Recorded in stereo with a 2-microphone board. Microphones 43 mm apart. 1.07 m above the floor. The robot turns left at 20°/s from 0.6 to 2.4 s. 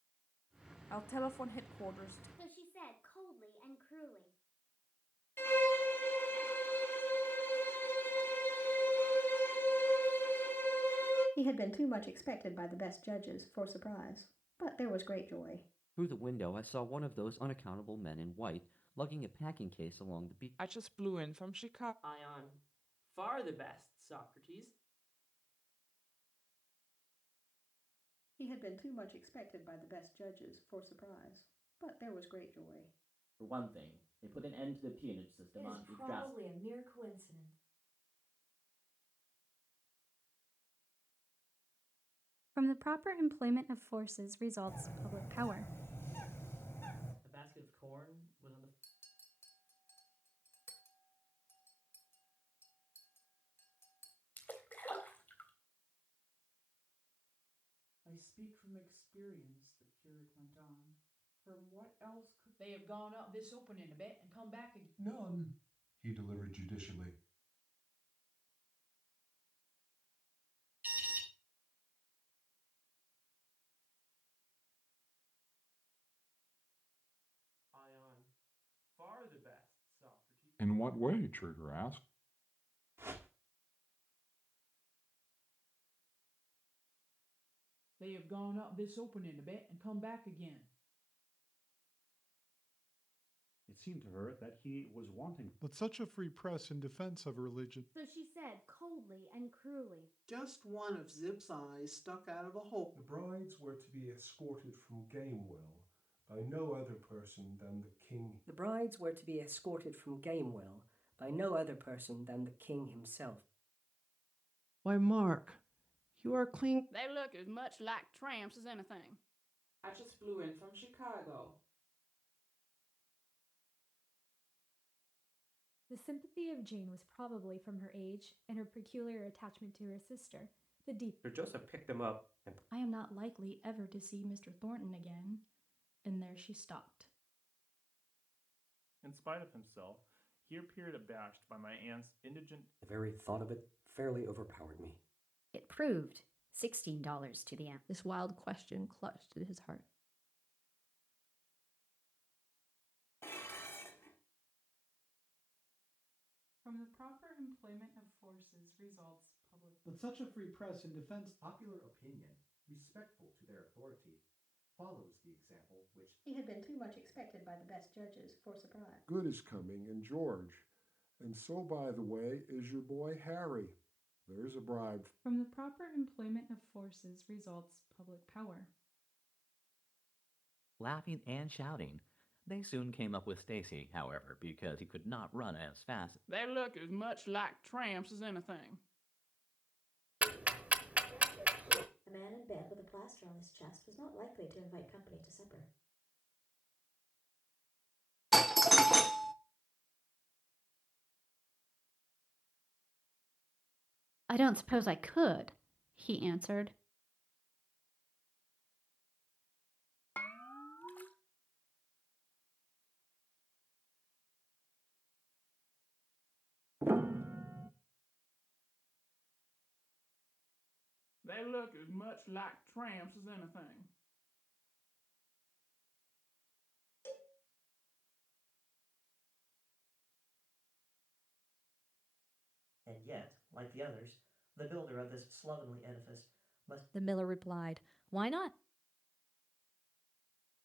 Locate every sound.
0.9 s a woman speaking: 75° left (ahead or behind), 1.3 m
2.4 s a woman speaking: 40° left (ahead or behind), 3 m; by 4.3 s 45° left (ahead or behind), 3 m
5.4 s a violin: 65° left (ahead or behind), 2.5 m
11.4 s a woman speaking: 65° left (ahead or behind), 2 m
16.0 s a man speaking: 40° left (ahead or behind), 0.7 m
20.6 s a woman speaking: 15° right (ahead or behind), 0.6 m
22.0 s a man speaking: 5° right (ahead or behind), 3 m
28.4 s a woman speaking: 70° left (ahead or behind), 2.5 m
33.4 s a man speaking: 55° right (ahead or behind), 1.8 m
35.6 s a woman speaking: 60° right (ahead or behind), 7.5 m
42.6 s a woman speaking: 80° right, 0.7 m
44.7 s a bird: 70° left (ahead or behind), 3.5 m
47.2 s a man speaking: 65° right (ahead or behind), 3 m
48.8 s a clink: 70° left (ahead or behind), 2.5 m
54.4 s a splash: 40° left (ahead or behind), 3.5 m
58.0 s a woman speaking: 45° right (ahead or behind), 7 m
62.6 s a woman speaking: 25° right (ahead or behind), 6 m
65.0 s a man speaking: 20° right (ahead or behind), 6.5 m
70.8 s an alarm: 45° right (ahead or behind), 7.5 m
77.7 s a man speaking: 65° right (ahead or behind), 6 m
80.6 s a man speaking: 50° left (ahead or behind), 1.0 m
83.0 s a whoosh: 85° right, 2 m
88.0 s a woman speaking: 45° right (ahead or behind), 1.5 m
93.7 s a man speaking: 50° left (ahead or behind), 1.3 m
95.6 s a man speaking: 15° left (ahead or behind), 0.6 m
98.0 s a woman speaking: 70° right (ahead or behind), 1.3 m
100.3 s a woman speaking: 15° right (ahead or behind), 3 m
103.0 s a man speaking: 70° right (ahead or behind), 6 m
108.5 s a man speaking: 55° right (ahead or behind), 1.7 m
114.8 s a woman speaking: 25° right (ahead or behind), 0.6 m
116.9 s a woman speaking: centre (ahead or behind), 0.7 m
119.8 s a woman speaking: 75° right (ahead or behind), 3.5 m
125.9 s a woman speaking: centre (ahead or behind), 0.7 m
131.2 s a man speaking: 55° right (ahead or behind), 2 m
132.7 s a woman speaking: 25° right (ahead or behind), 1.3 m
139.0 s a man speaking: 55° right (ahead or behind), 1.5 m
142.8 s a man speaking: 75° right (ahead or behind), 2 m
145.5 s a woman speaking: 45° right (ahead or behind), 1.0 m
147.9 s a woman speaking: centre (ahead or behind), 0.5 m
153.2 s dishes clattering: 85° left, 1.9 m
156.7 s a woman speaking: 55° right (ahead or behind), 8 m
159.8 s a man speaking: 25° left (ahead or behind), 2 m
161.4 s a man speaking: 75° right (ahead or behind), 6 m
166.2 s a woman speaking: 20° left (ahead or behind), 5.5 m
169.1 s a man speaking: 60° right (ahead or behind), 1.4 m
175.2 s a woman speaking: 15° left (ahead or behind), 1.3 m
180.8 s a man speaking: 35° left (ahead or behind), 0.7 m
186.3 s a woman speaking: 10° left (ahead or behind), 0.8 m
190.2 s ticking: 35° right (ahead or behind), 1.1 m
192.1 s a woman speaking: 85° left, 4 m
198.3 s a doorbell: centre (ahead or behind), 0.8 m
204.3 s a woman speaking: 30° right (ahead or behind), 0.6 m
210.2 s a bell: 45° left (ahead or behind), 0.9 m
216.8 s a piano: 65° right (ahead or behind), 1.0 m
221.2 s a woman speaking: 70° left (ahead or behind), 1.6 m
227.1 s a cowbell: 65° left (ahead or behind), 4 m
232.9 s a man speaking: 75° right (ahead or behind), 6.5 m
236.9 s a woman speaking: 10° left (ahead or behind), 0.5 m